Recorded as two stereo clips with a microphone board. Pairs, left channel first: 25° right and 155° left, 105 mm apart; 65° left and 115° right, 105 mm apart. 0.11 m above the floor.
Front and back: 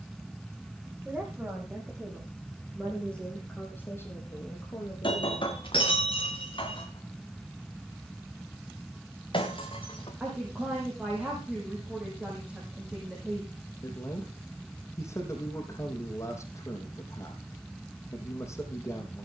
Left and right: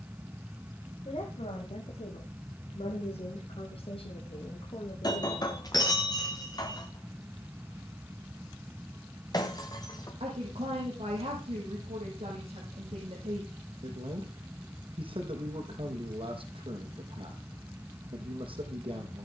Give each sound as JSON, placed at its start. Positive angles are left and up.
{"t": 1.1, "sound": "a woman speaking", "azimuth_deg": 75, "distance_m": 6.5}
{"t": 5.0, "sound": "breaking glass", "azimuth_deg": 15, "distance_m": 4.0}
{"t": 10.2, "sound": "a woman speaking", "azimuth_deg": -125, "distance_m": 6.0}
{"t": 13.8, "sound": "a man speaking", "azimuth_deg": -85, "distance_m": 4.5}